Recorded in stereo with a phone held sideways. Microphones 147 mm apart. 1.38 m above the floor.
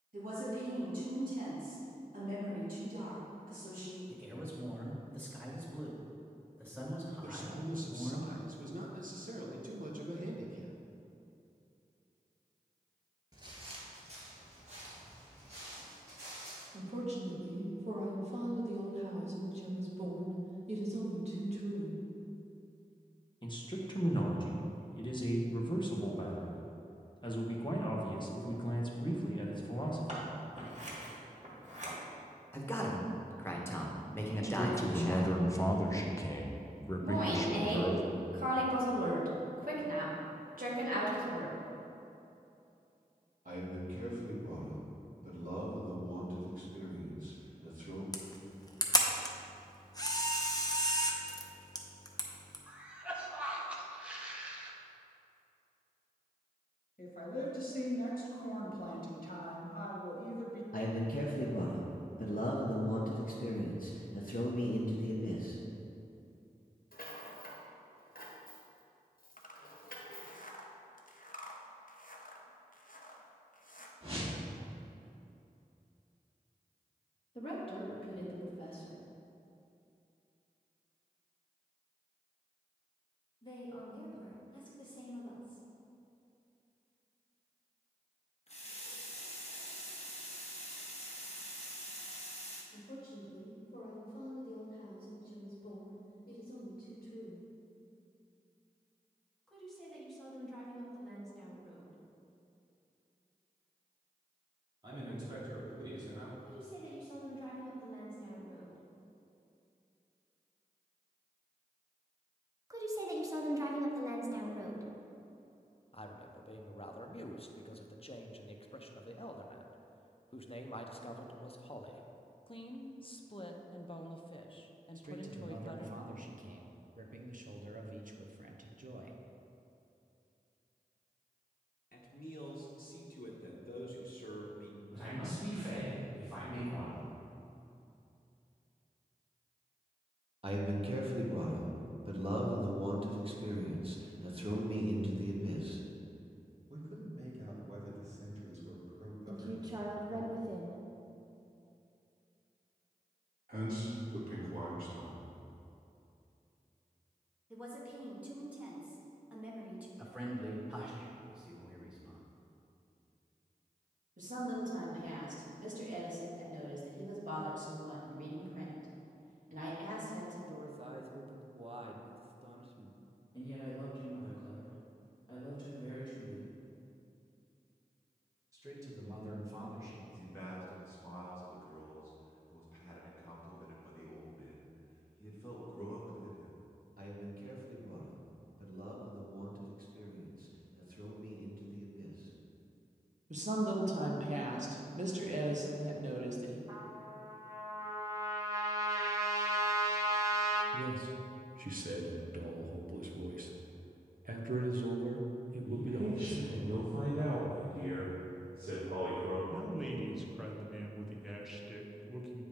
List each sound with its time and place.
0.1 s a woman speaking: 65° right (ahead or behind), 2 m
4.1 s a man speaking: 15° right (ahead or behind), 1.7 m
7.2 s a man speaking: 60° right (ahead or behind), 1.1 m
13.3 s footsteps: 25° right (ahead or behind), 1.5 m; by 16.6 s 45° right (ahead or behind), 5.5 m
16.7 s a woman speaking: 45° right (ahead or behind), 1.6 m
23.4 s a man speaking: 30° left (ahead or behind), 1.0 m
30.1 s scissors: 50° right (ahead or behind), 1.7 m
32.5 s a man speaking: 15° left (ahead or behind), 1.0 m
34.4 s a man speaking: 20° left (ahead or behind), 0.6 m
37.0 s a woman speaking: 65° right (ahead or behind), 1.7 m
43.5 s a man speaking: 60° right (ahead or behind), 2.5 m
48.1 s a camera shutter: 25° left (ahead or behind), 0.6 m
52.7 s a cough: 10° right (ahead or behind), 1.1 m
57.0 s a woman speaking: 65° left (ahead or behind), 1.7 m
60.7 s a man speaking: 65° left (ahead or behind), 0.7 m
66.9 s a rattle: 75° left (ahead or behind), 1.0 m
69.4 s a zipper: 60° left (ahead or behind), 0.6 m
74.0 s a whoosh: 40° right (ahead or behind), 1.4 m
77.3 s a woman speaking: 35° left (ahead or behind), 1.8 m
83.4 s a woman speaking: 30° left (ahead or behind), 1.9 m
88.5 s a running tap: 45° left (ahead or behind), 1.0 m
92.7 s a woman speaking: 70° left (ahead or behind), 1.3 m
99.5 s a woman speaking: centre (ahead or behind), 1.7 m
104.8 s a man speaking: 30° right (ahead or behind), 2.5 m
106.4 s a woman speaking: 35° left (ahead or behind), 2 m
112.7 s a woman speaking: 20° right (ahead or behind), 0.8 m
115.9 s a man speaking: 40° left (ahead or behind), 0.6 m
122.5 s a woman speaking: 35° left (ahead or behind), 0.5 m
125.0 s a man speaking: 60° right (ahead or behind), 0.8 m
131.9 s a man speaking: 75° left (ahead or behind), 0.9 m
134.9 s a man speaking: centre (ahead or behind), 2.0 m
140.4 s a man speaking: 40° right (ahead or behind), 1.1 m
146.7 s a man speaking: 45° right (ahead or behind), 1.7 m
149.3 s a woman speaking: 25° right (ahead or behind), 0.6 m
153.5 s a man speaking: 70° right (ahead or behind), 2.5 m
157.5 s a woman speaking: 10° right (ahead or behind), 1.5 m
160.0 s a man speaking: 5° right (ahead or behind), 1.3 m
164.2 s a woman speaking: 55° right (ahead or behind), 1.9 m
170.5 s a man speaking: 40° right (ahead or behind), 0.7 m
173.3 s a woman speaking: 30° left (ahead or behind), 1.6 m
178.5 s a man speaking: 20° right (ahead or behind), 1.5 m
180.1 s a man speaking: 15° left (ahead or behind), 1.5 m
187.0 s a man speaking: 70° right (ahead or behind), 1.5 m
193.3 s a woman speaking: 50° right (ahead or behind), 1.0 m
196.7 s a trumpet: 20° right (ahead or behind), 0.6 m
200.7 s a man speaking: 65° right (ahead or behind), 0.9 m
205.7 s a man speaking: 85° right, 1.5 m
209.5 s a man speaking: centre (ahead or behind), 1.0 m